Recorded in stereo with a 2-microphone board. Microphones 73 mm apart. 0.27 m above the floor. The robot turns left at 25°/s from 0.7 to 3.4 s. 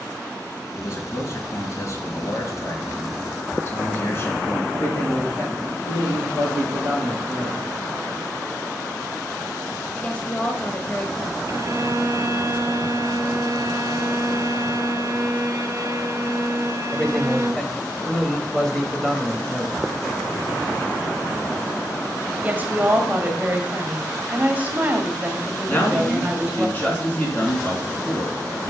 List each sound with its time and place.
0.7 s a man speaking: 120° left, 1.9 m; by 4.6 s 55° left, 1.9 m
4.7 s a man speaking: 45° left (ahead or behind), 5.5 m
10.0 s a woman speaking: 20° left (ahead or behind), 0.9 m
11.5 s a violin: 50° right (ahead or behind), 0.5 m
16.9 s a man speaking: 5° left (ahead or behind), 0.9 m
22.4 s a woman speaking: 25° right (ahead or behind), 1.4 m
25.7 s a man speaking: 25° left (ahead or behind), 2.5 m